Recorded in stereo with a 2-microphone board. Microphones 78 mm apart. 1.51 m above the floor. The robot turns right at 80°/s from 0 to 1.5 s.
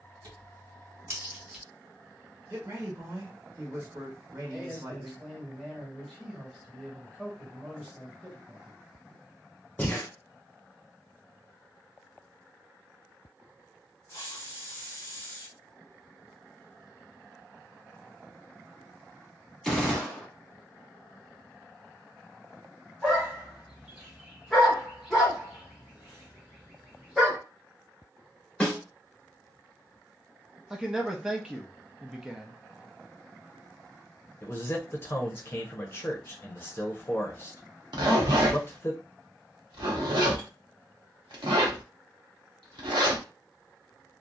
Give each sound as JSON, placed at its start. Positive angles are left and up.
{"t": 0.2, "sound": "a crack", "side_deg": -55, "distance_m": 1.2}
{"t": 2.5, "sound": "a man speaking", "side_deg": -35, "distance_m": 1.0}
{"t": 4.5, "sound": "a man speaking", "side_deg": -5, "distance_m": 1.3}
{"t": 9.8, "sound": "breathing", "side_deg": 20, "distance_m": 0.7}
{"t": 14.1, "sound": "a hiss", "side_deg": 40, "distance_m": 1.0}
{"t": 19.6, "sound": "a gunshot", "side_deg": 10, "distance_m": 1.3}
{"t": 23.0, "sound": "a dog barking", "side_deg": -5, "distance_m": 1.1}
{"t": 28.6, "sound": "a snare drum", "side_deg": 15, "distance_m": 1.1}
{"t": 30.7, "sound": "a man speaking", "side_deg": -5, "distance_m": 0.6}
{"t": 34.4, "sound": "a man speaking", "side_deg": 30, "distance_m": 0.7}
{"t": 37.9, "sound": "a zipper", "side_deg": -80, "distance_m": 0.8}